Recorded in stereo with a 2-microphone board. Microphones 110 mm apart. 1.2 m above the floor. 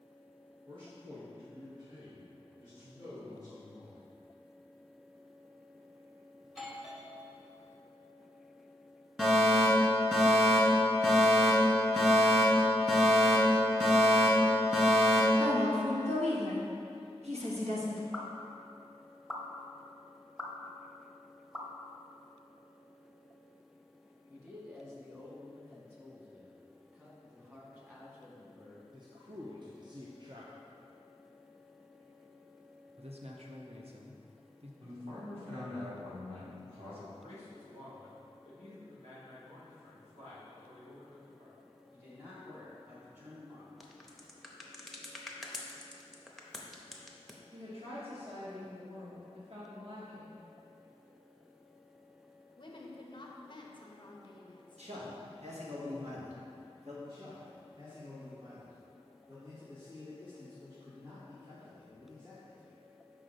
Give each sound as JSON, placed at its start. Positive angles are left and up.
{"t": 0.7, "sound": "a man speaking", "side_deg": -50, "distance_m": 1.4}
{"t": 6.4, "sound": "a doorbell", "side_deg": 0, "distance_m": 0.7}
{"t": 9.2, "sound": "a fire alarm", "side_deg": -5, "distance_m": 1.4}
{"t": 15.4, "sound": "a woman speaking", "side_deg": -80, "distance_m": 1.3}
{"t": 18.1, "sound": "a pop", "side_deg": -5, "distance_m": 0.8}
{"t": 24.3, "sound": "a man speaking", "side_deg": -20, "distance_m": 1.3}
{"t": 28.9, "sound": "a man speaking", "side_deg": -40, "distance_m": 0.5}
{"t": 33.0, "sound": "a man speaking", "side_deg": -65, "distance_m": 0.7}
{"t": 34.8, "sound": "a man speaking", "side_deg": -60, "distance_m": 1.8}
{"t": 37.1, "sound": "a man speaking", "side_deg": -75, "distance_m": 1.9}
{"t": 41.9, "sound": "a man speaking", "side_deg": -25, "distance_m": 2.5}
{"t": 43.8, "sound": "a crack", "side_deg": 0, "distance_m": 0.6}
{"t": 47.5, "sound": "a woman speaking", "side_deg": -60, "distance_m": 1.1}
{"t": 52.6, "sound": "a woman speaking", "side_deg": 45, "distance_m": 0.8}
{"t": 54.8, "sound": "a man speaking", "side_deg": -80, "distance_m": 1.5}
{"t": 57.1, "sound": "a man speaking", "side_deg": -40, "distance_m": 1.8}